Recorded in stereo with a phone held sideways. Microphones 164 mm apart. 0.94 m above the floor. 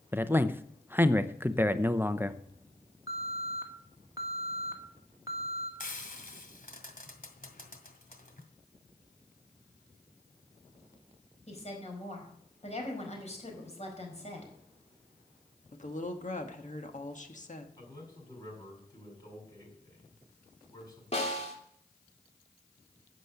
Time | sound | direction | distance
0.1 | a man speaking | 15° right (ahead or behind) | 0.6 m
3.1 | an alarm | 20° right (ahead or behind) | 2 m
5.8 | frying | 60° left (ahead or behind) | 2.0 m
11.5 | a woman speaking | 45° left (ahead or behind) | 5 m
15.7 | a woman speaking | 50° left (ahead or behind) | 1.6 m
17.8 | a man speaking | 25° left (ahead or behind) | 6 m
21.1 | a snare drum | 40° left (ahead or behind) | 2.5 m